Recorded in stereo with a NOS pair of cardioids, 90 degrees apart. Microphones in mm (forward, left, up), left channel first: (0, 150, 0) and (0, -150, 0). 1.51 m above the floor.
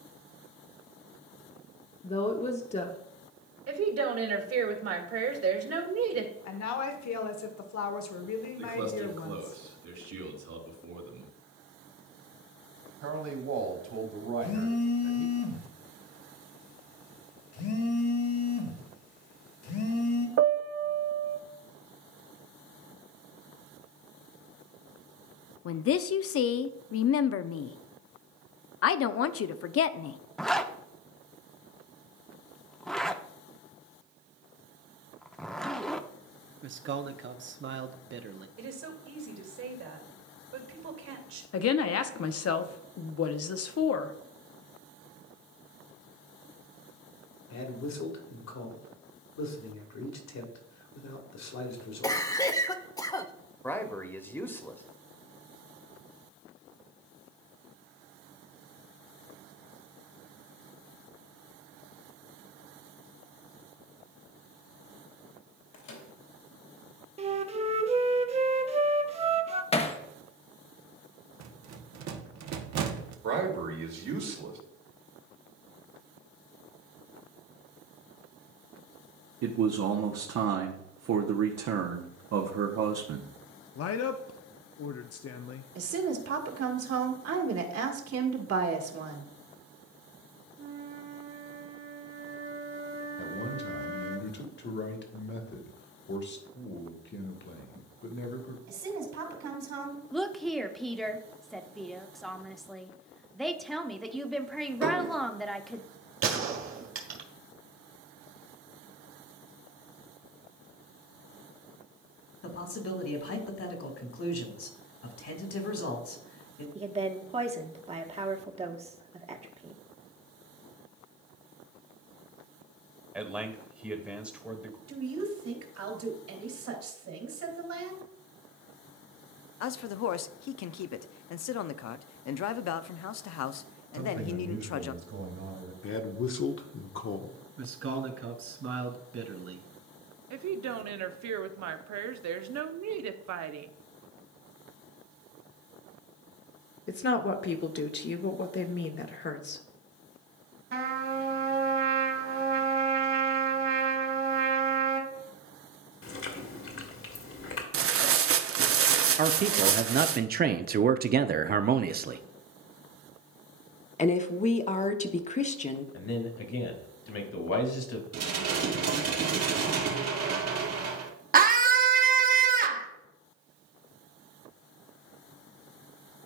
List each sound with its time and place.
2.0 s a woman speaking: 20° left, 0.8 m
3.7 s a woman speaking: 55° right, 2 m
6.5 s a woman speaking: 65° left, 1.1 m
8.6 s a man speaking: 55° right, 3 m
13.0 s a man speaking: 65° right, 3 m
14.4 s a phone buzzing: 60° left, 1.4 m
20.4 s a piano: 55° right, 0.5 m
25.6 s a woman speaking: 55° left, 0.5 m
30.4 s a zipper: straight ahead, 0.6 m
36.6 s a man speaking: 40° right, 0.8 m
38.6 s a woman speaking: 60° right, 2.5 m
41.5 s a woman speaking: 55° left, 0.8 m
47.5 s a man speaking: 65° left, 1.8 m
52.0 s a cough: 10° left, 0.9 m
53.6 s a man speaking: 5° left, 1.1 m
65.7 s a microwave: 70° left, 2.5 m
67.2 s a flute: 20° right, 0.6 m
69.7 s hammering: 20° left, 0.8 m
71.4 s a rattle: 65° right, 1.1 m
73.2 s a man speaking: 65° right, 2.5 m
79.4 s a man speaking: 60° right, 0.9 m
83.8 s a man speaking: 55° left, 0.5 m
85.8 s a woman speaking: 55° right, 1.8 m
90.6 s a flute: 55° right, 2.5 m
93.2 s a man speaking: 35° left, 1.5 m
98.7 s a woman speaking: 65° right, 3 m
100.1 s a woman speaking: straight ahead, 0.9 m
104.8 s dishes clattering: 65° right, 1.8 m
106.2 s a gunshot: 45° right, 1.7 m
112.4 s a man speaking: 50° left, 1.9 m
116.8 s a woman speaking: 20° right, 1.2 m
123.1 s a man speaking: 5° right, 1.3 m
124.9 s a woman speaking: 65° right, 3 m
129.6 s a man speaking: 60° left, 0.5 m
133.9 s a man speaking: 70° right, 3 m
135.8 s a man speaking: 45° left, 0.8 m
137.6 s a man speaking: 50° right, 2.5 m
140.3 s a woman speaking: 65° right, 0.8 m
146.9 s a woman speaking: 35° left, 1.0 m
150.7 s a trumpet: 45° right, 1.9 m
156.0 s chewing: 45° left, 1.6 m
157.7 s tearing paper: 45° right, 0.7 m
159.2 s a man speaking: 30° right, 0.5 m
164.0 s a woman speaking: 25° left, 0.8 m
165.9 s a man speaking: 55° left, 2.0 m
168.1 s dishes clattering: 60° right, 1.9 m
171.3 s a scream: 30° right, 1.1 m